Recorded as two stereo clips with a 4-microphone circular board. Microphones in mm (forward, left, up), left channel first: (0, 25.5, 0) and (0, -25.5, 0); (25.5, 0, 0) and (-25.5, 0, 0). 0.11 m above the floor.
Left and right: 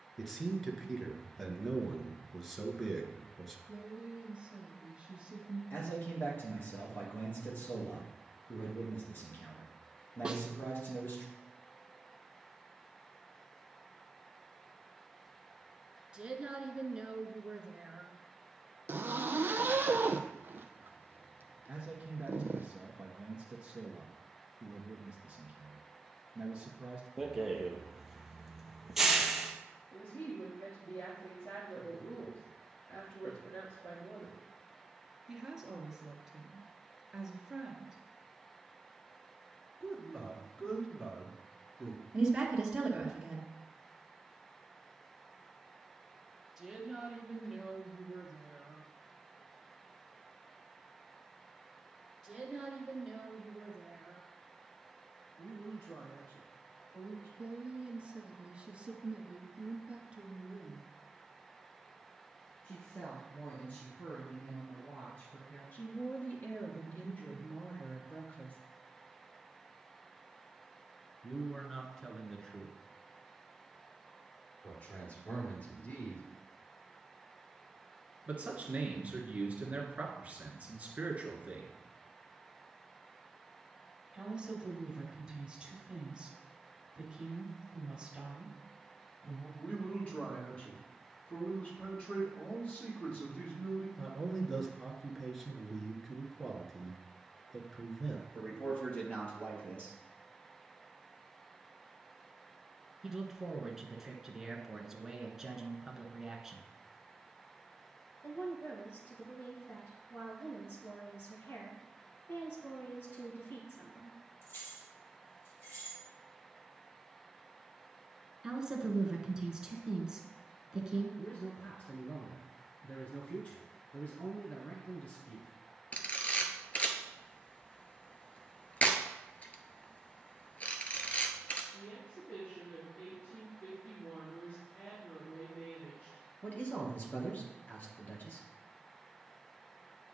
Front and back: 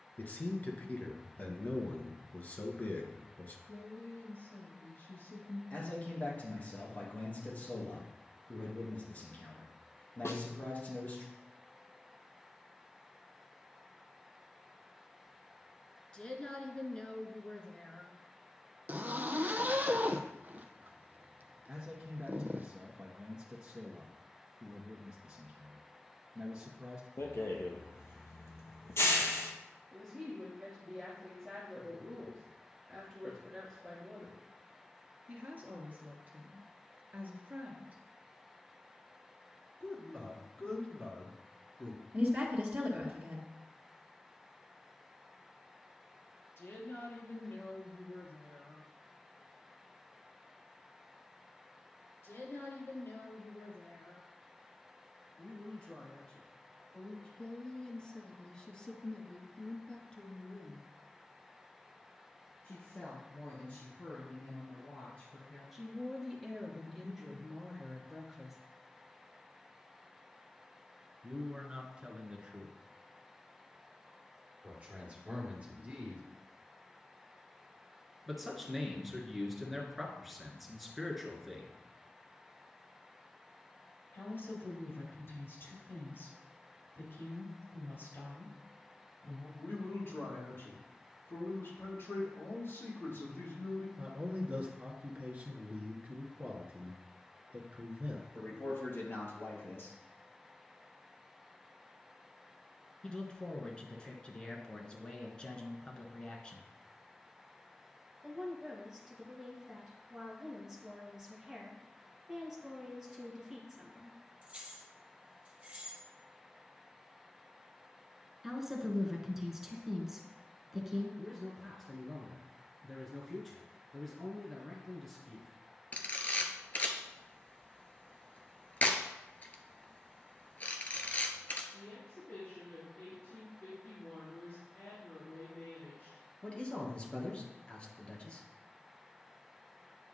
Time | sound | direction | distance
0.2 | a man speaking | 5° left | 1.5 m
3.7 | a woman speaking | 20° right | 2.5 m
5.7 | a man speaking | 50° left | 2.5 m
10.2 | a snare drum | 20° right | 0.9 m
16.1 | a woman speaking | 50° right | 1.1 m
18.9 | a zipper | 130° right | 0.6 m
21.7 | a man speaking | 130° right | 1.3 m
27.2 | a rattle | 10° right | 1.2 m
29.9 | a woman speaking | 85° left | 2.5 m
35.3 | a woman speaking | 165° right | 1.4 m
39.8 | a man speaking | 40° left | 1.8 m
42.1 | a woman speaking | 160° right | 1.7 m
46.6 | a woman speaking | 10° right | 1.9 m
52.2 | a woman speaking | 5° left | 3 m
55.4 | a man speaking | 60° left | 3.5 m
57.4 | a woman speaking | 55° right | 1.2 m
62.6 | a woman speaking | 45° left | 2.0 m
65.7 | a woman speaking | 95° left | 2.0 m
71.2 | a man speaking | 150° left | 1.2 m
74.6 | a man speaking | 125° left | 2.5 m
78.3 | a man speaking | 95° right | 1.5 m
84.1 | a woman speaking | 15° right | 3 m
89.6 | a man speaking | 25° left | 3.5 m
94.0 | a man speaking | 170° left | 1.4 m
98.3 | a man speaking | 25° left | 2.5 m
103.0 | a man speaking | 25° right | 1.2 m
108.2 | a woman speaking | 100° left | 2 m
114.4 | keys jangling | 115° left | 1.9 m
118.4 | a woman speaking | 120° right | 1.1 m
121.2 | a man speaking | 85° left | 1.4 m
125.9 | a camera shutter | 40° left | 0.9 m
131.7 | a woman speaking | 45° left | 3.5 m
136.4 | a man speaking | 55° left | 1.7 m